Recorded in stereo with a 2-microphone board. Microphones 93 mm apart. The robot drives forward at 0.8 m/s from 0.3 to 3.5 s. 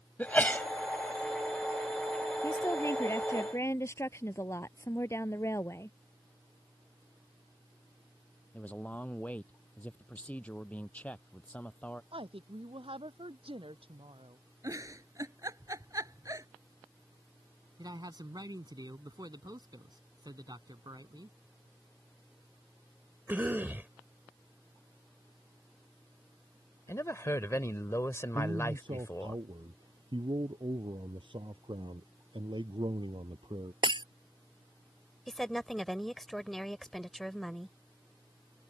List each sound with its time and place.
0.2 s a sneeze: 20° left (ahead or behind)
2.4 s a woman speaking: 30° left (ahead or behind)
8.5 s a man speaking: 15° left (ahead or behind)
12.1 s a woman speaking: 75° right (ahead or behind)
14.6 s a giggle: 35° right (ahead or behind)
17.8 s a man speaking: 45° right (ahead or behind)
23.3 s a cough: 20° right (ahead or behind)
26.9 s a woman speaking: 30° left (ahead or behind)
28.4 s a man speaking: 65° right (ahead or behind)
33.8 s breaking glass: 60° right (ahead or behind)
35.3 s a woman speaking: 5° left (ahead or behind)